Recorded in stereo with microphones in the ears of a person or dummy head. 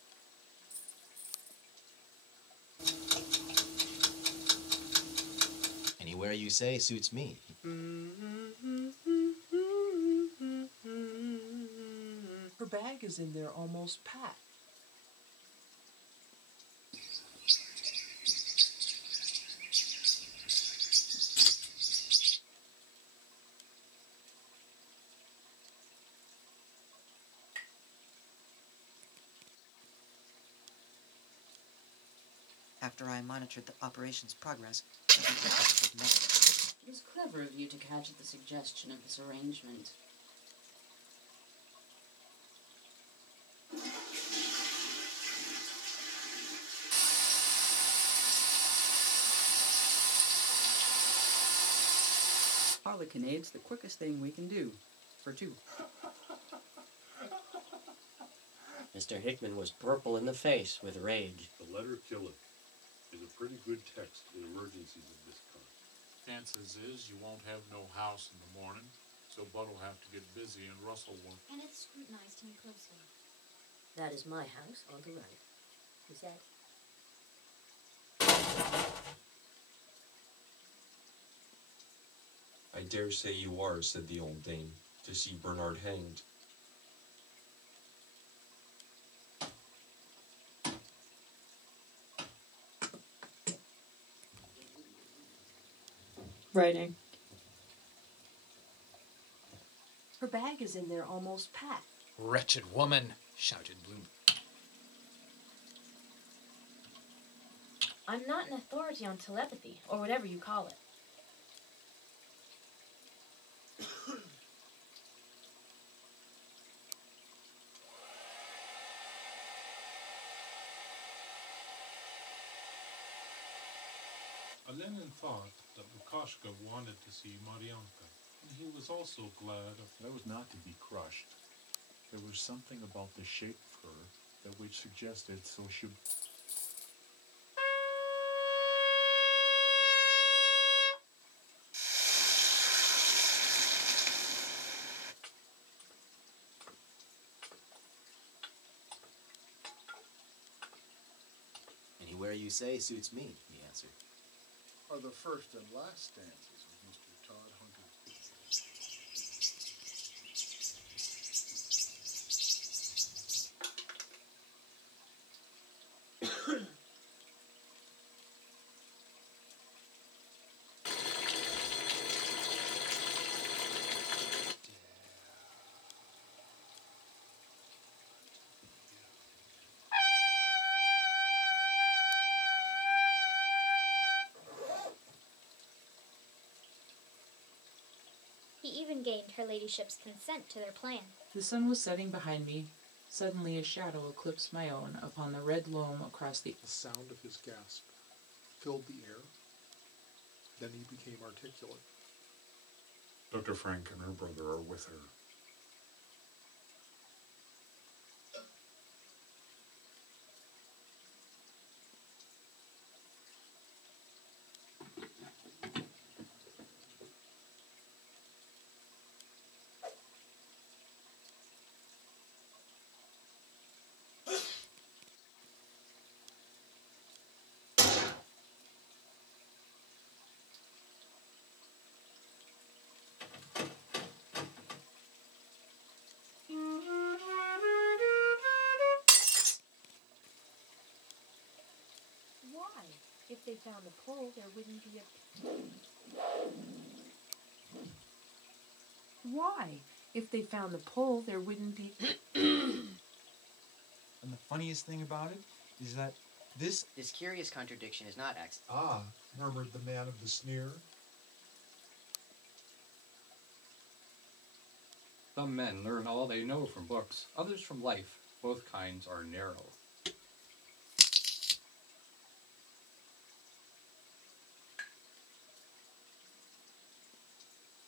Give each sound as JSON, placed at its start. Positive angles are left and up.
{"t": 0.7, "sound": "a dropped coin", "side_deg": -30, "distance_m": 1.9}
{"t": 2.8, "sound": "ticking", "side_deg": -35, "distance_m": 1.8}
{"t": 6.0, "sound": "a man speaking", "side_deg": 40, "distance_m": 0.7}
{"t": 7.6, "sound": "singing", "side_deg": 70, "distance_m": 0.5}
{"t": 12.6, "sound": "a woman speaking", "side_deg": -30, "distance_m": 0.6}
{"t": 16.9, "sound": "a bird", "side_deg": -55, "distance_m": 1.0}
{"t": 21.4, "sound": "scissors", "side_deg": 30, "distance_m": 1.1}
{"t": 27.6, "sound": "tapping", "side_deg": -35, "distance_m": 1.2}
{"t": 32.8, "sound": "a man speaking", "side_deg": 80, "distance_m": 0.6}
{"t": 35.1, "sound": "a zipper", "side_deg": -50, "distance_m": 0.5}
{"t": 36.8, "sound": "a woman speaking", "side_deg": -65, "distance_m": 1.0}
{"t": 43.7, "sound": "a toilet flushing", "side_deg": -50, "distance_m": 1.1}
{"t": 46.9, "sound": "frying", "side_deg": -50, "distance_m": 1.5}
{"t": 52.9, "sound": "a man speaking", "side_deg": -50, "distance_m": 0.6}
{"t": 55.7, "sound": "laughter", "side_deg": -40, "distance_m": 1.4}
{"t": 58.9, "sound": "a man speaking", "side_deg": -40, "distance_m": 0.6}
{"t": 61.6, "sound": "a man speaking", "side_deg": -40, "distance_m": 1.2}
{"t": 66.3, "sound": "a man speaking", "side_deg": -65, "distance_m": 1.1}
{"t": 71.5, "sound": "a woman speaking", "side_deg": -35, "distance_m": 1.7}
{"t": 74.0, "sound": "a woman speaking", "side_deg": -60, "distance_m": 0.8}
{"t": 78.2, "sound": "an explosion", "side_deg": 20, "distance_m": 0.7}
{"t": 82.7, "sound": "a man speaking", "side_deg": -30, "distance_m": 1.6}
{"t": 89.4, "sound": "an alarm clock", "side_deg": -25, "distance_m": 0.8}
{"t": 92.8, "sound": "a thud", "side_deg": -30, "distance_m": 1.0}
{"t": 94.3, "sound": "writing", "side_deg": -5, "distance_m": 1.0}
{"t": 100.2, "sound": "a woman speaking", "side_deg": -20, "distance_m": 1.0}
{"t": 102.2, "sound": "a man speaking", "side_deg": 55, "distance_m": 0.6}
{"t": 104.3, "sound": "typing on a keyboard", "side_deg": -75, "distance_m": 1.2}
{"t": 108.1, "sound": "a woman speaking", "side_deg": 10, "distance_m": 1.4}
{"t": 113.8, "sound": "a cough", "side_deg": -50, "distance_m": 1.3}
{"t": 117.7, "sound": "a hair dryer", "side_deg": -10, "distance_m": 1.6}
{"t": 124.7, "sound": "a man speaking", "side_deg": -50, "distance_m": 1.5}
{"t": 130.0, "sound": "a man speaking", "side_deg": -30, "distance_m": 0.8}
{"t": 136.1, "sound": "a dropped coin", "side_deg": 15, "distance_m": 0.9}
{"t": 137.6, "sound": "a trumpet", "side_deg": 35, "distance_m": 0.8}
{"t": 141.7, "sound": "frying", "side_deg": -15, "distance_m": 0.5}
{"t": 145.2, "sound": "chopping", "side_deg": 0, "distance_m": 1.6}
{"t": 152.0, "sound": "a man speaking", "side_deg": -65, "distance_m": 0.9}
{"t": 154.9, "sound": "a man speaking", "side_deg": -75, "distance_m": 0.9}
{"t": 158.1, "sound": "a bird", "side_deg": 5, "distance_m": 1.2}
{"t": 163.6, "sound": "crushing", "side_deg": -40, "distance_m": 1.1}
{"t": 166.2, "sound": "a cough", "side_deg": -5, "distance_m": 0.9}
{"t": 170.8, "sound": "boiling", "side_deg": 25, "distance_m": 0.5}
{"t": 174.6, "sound": "whispering", "side_deg": -45, "distance_m": 1.3}
{"t": 179.9, "sound": "a trumpet", "side_deg": 20, "distance_m": 1.3}
{"t": 184.3, "sound": "a zipper", "side_deg": -45, "distance_m": 1.4}
{"t": 188.6, "sound": "a woman speaking", "side_deg": -35, "distance_m": 0.6}
{"t": 191.3, "sound": "a woman speaking", "side_deg": -65, "distance_m": 0.6}
{"t": 196.6, "sound": "a man speaking", "side_deg": 20, "distance_m": 0.6}
{"t": 203.3, "sound": "a man speaking", "side_deg": -75, "distance_m": 1.2}
{"t": 208.3, "sound": "a cowbell", "side_deg": -35, "distance_m": 2.0}
{"t": 214.8, "sound": "running footsteps", "side_deg": 15, "distance_m": 1.8}
{"t": 219.8, "sound": "a whoosh", "side_deg": 10, "distance_m": 0.6}
{"t": 224.3, "sound": "a sneeze", "side_deg": 35, "distance_m": 0.7}
{"t": 227.8, "sound": "a gunshot", "side_deg": -55, "distance_m": 0.9}
{"t": 233.2, "sound": "a rattle", "side_deg": 10, "distance_m": 1.0}
{"t": 236.5, "sound": "a flute", "side_deg": -30, "distance_m": 0.9}
{"t": 239.1, "sound": "breaking glass", "side_deg": -45, "distance_m": 1.5}
{"t": 242.4, "sound": "a woman speaking", "side_deg": -35, "distance_m": 1.0}
{"t": 245.3, "sound": "a whoosh", "side_deg": -40, "distance_m": 0.6}
{"t": 249.2, "sound": "a woman speaking", "side_deg": -20, "distance_m": 0.5}
{"t": 252.0, "sound": "throat clearing", "side_deg": -40, "distance_m": 1.1}
{"t": 254.2, "sound": "a man speaking", "side_deg": 40, "distance_m": 0.7}
{"t": 257.0, "sound": "a man speaking", "side_deg": -10, "distance_m": 0.7}
{"t": 258.7, "sound": "a man speaking", "side_deg": -30, "distance_m": 1.5}
{"t": 265.4, "sound": "a man speaking", "side_deg": -20, "distance_m": 0.9}
{"t": 270.1, "sound": "a crack", "side_deg": -5, "distance_m": 0.8}
{"t": 274.8, "sound": "tapping", "side_deg": 0, "distance_m": 0.8}